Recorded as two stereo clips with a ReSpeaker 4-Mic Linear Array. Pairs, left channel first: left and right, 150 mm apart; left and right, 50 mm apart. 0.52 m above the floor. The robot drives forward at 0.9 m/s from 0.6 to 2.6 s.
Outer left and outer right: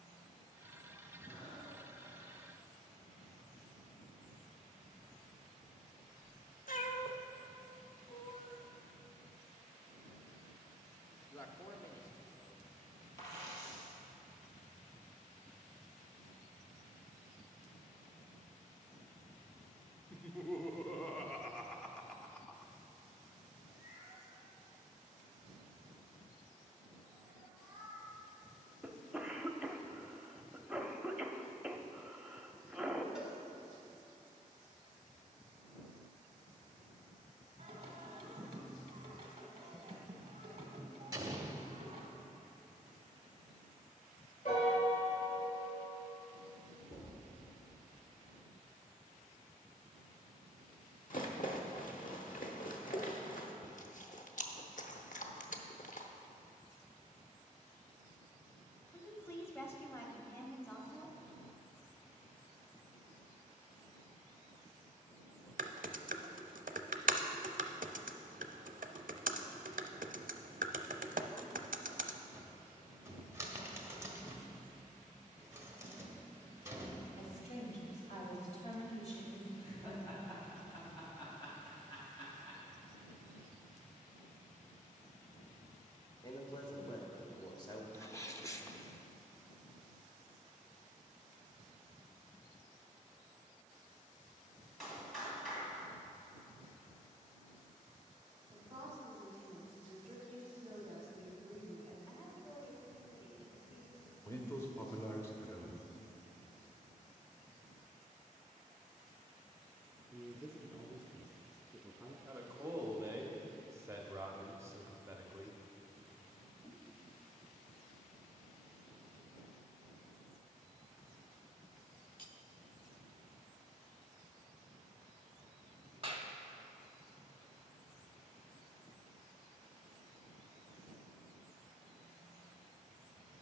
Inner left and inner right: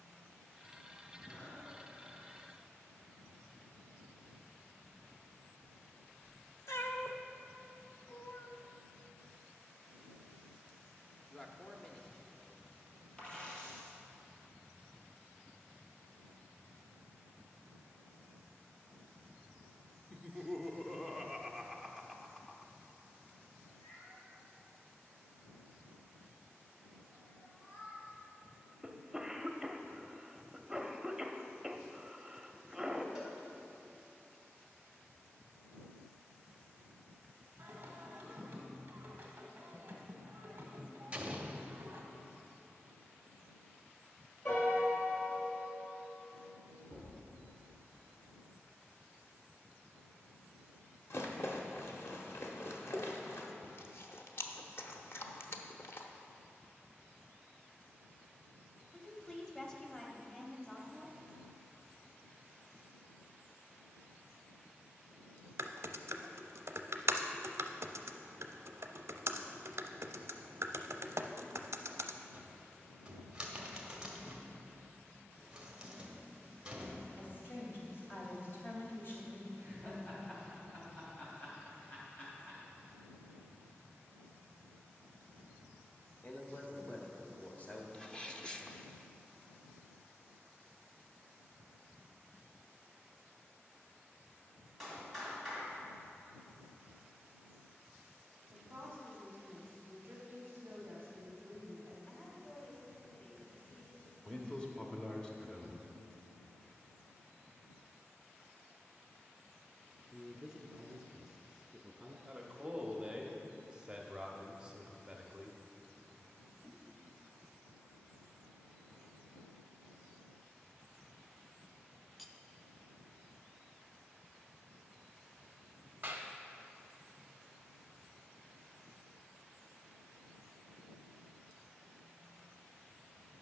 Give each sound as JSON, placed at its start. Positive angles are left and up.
{"t": 1.3, "sound": "breathing", "side_deg": 30, "distance_m": 2.5}
{"t": 4.9, "sound": "footsteps", "side_deg": 65, "distance_m": 2.5}
{"t": 6.7, "sound": "a cat meowing", "side_deg": 75, "distance_m": 0.8}
{"t": 11.3, "sound": "a man speaking", "side_deg": 20, "distance_m": 0.8}
{"t": 13.2, "sound": "a dropped coin", "side_deg": 20, "distance_m": 3.0}
{"t": 20.1, "sound": "laughter", "side_deg": 5, "distance_m": 0.7}
{"t": 23.7, "sound": "a cat meowing", "side_deg": 75, "distance_m": 3.0}
{"t": 28.8, "sound": "a cough", "side_deg": -5, "distance_m": 0.6}
{"t": 33.1, "sound": "a cowbell", "side_deg": -5, "distance_m": 1.9}
{"t": 37.6, "sound": "singing", "side_deg": -45, "distance_m": 1.6}
{"t": 41.1, "sound": "an explosion", "side_deg": -25, "distance_m": 0.8}
{"t": 44.5, "sound": "a piano", "side_deg": 60, "distance_m": 1.7}
{"t": 46.9, "sound": "a thud", "side_deg": 85, "distance_m": 3.5}
{"t": 51.1, "sound": "a rattle", "side_deg": 70, "distance_m": 1.0}
{"t": 53.6, "sound": "chewing", "side_deg": 65, "distance_m": 0.7}
{"t": 58.9, "sound": "a woman speaking", "side_deg": 20, "distance_m": 1.2}
{"t": 65.6, "sound": "typing on a keyboard", "side_deg": -75, "distance_m": 0.5}
{"t": 72.3, "sound": "a cupboard door", "side_deg": -20, "distance_m": 1.2}
{"t": 77.2, "sound": "a woman speaking", "side_deg": 50, "distance_m": 2.5}
{"t": 79.6, "sound": "laughter", "side_deg": 30, "distance_m": 3.5}
{"t": 86.2, "sound": "a man speaking", "side_deg": 30, "distance_m": 1.5}
{"t": 87.9, "sound": "a sneeze", "side_deg": 20, "distance_m": 0.7}
{"t": 94.8, "sound": "a clap", "side_deg": 0, "distance_m": 3.0}
{"t": 98.5, "sound": "a woman speaking", "side_deg": -40, "distance_m": 1.4}
{"t": 102.1, "sound": "a woman speaking", "side_deg": 35, "distance_m": 1.1}
{"t": 104.2, "sound": "a man speaking", "side_deg": 20, "distance_m": 1.3}
{"t": 110.1, "sound": "a man speaking", "side_deg": -5, "distance_m": 0.9}
{"t": 112.2, "sound": "a man speaking", "side_deg": -20, "distance_m": 0.9}
{"t": 116.6, "sound": "a whoosh", "side_deg": 50, "distance_m": 1.4}
{"t": 122.2, "sound": "cutlery clinking", "side_deg": 5, "distance_m": 0.7}
{"t": 126.0, "sound": "a clap", "side_deg": -40, "distance_m": 1.0}